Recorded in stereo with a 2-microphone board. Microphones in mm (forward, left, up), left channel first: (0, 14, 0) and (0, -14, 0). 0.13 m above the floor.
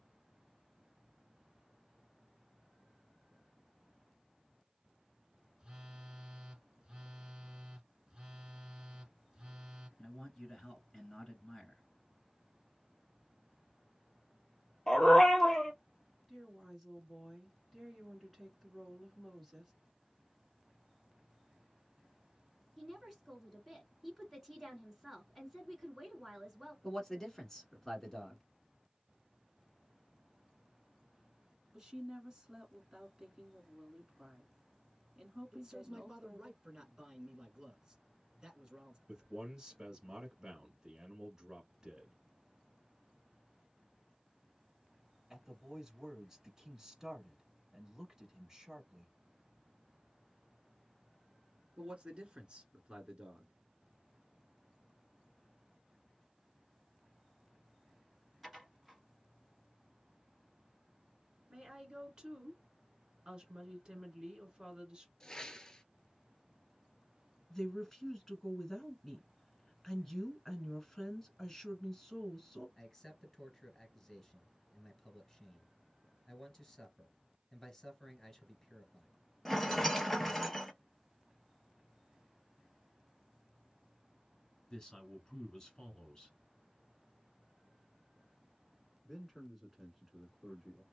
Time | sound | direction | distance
5.6 | a phone buzzing | 30° right (ahead or behind) | 1.2 m
10.0 | a man speaking | 15° left (ahead or behind) | 1.9 m
14.9 | a dog barking | 15° left (ahead or behind) | 0.9 m
16.3 | a woman speaking | 5° right (ahead or behind) | 1.7 m
22.8 | a woman speaking | 5° right (ahead or behind) | 1.7 m
26.8 | a man speaking | 15° left (ahead or behind) | 1.0 m
31.7 | a woman speaking | 25° right (ahead or behind) | 1.6 m
35.5 | a man speaking | 25° right (ahead or behind) | 1.1 m
39.1 | a man speaking | 25° right (ahead or behind) | 1.2 m
45.3 | a man speaking | 20° right (ahead or behind) | 1.3 m
51.8 | a man speaking | 35° right (ahead or behind) | 1.5 m
58.4 | dishes clattering | centre (ahead or behind) | 1.4 m
61.5 | a woman speaking | 35° right (ahead or behind) | 2 m
65.2 | a whoosh | 30° left (ahead or behind) | 0.6 m
67.5 | a woman speaking | 15° left (ahead or behind) | 1.3 m
72.8 | a man speaking | 15° left (ahead or behind) | 1.3 m
79.5 | a rattle | 5° left (ahead or behind) | 0.8 m
84.7 | a man speaking | 25° left (ahead or behind) | 1.3 m
89.0 | a man speaking | centre (ahead or behind) | 1.1 m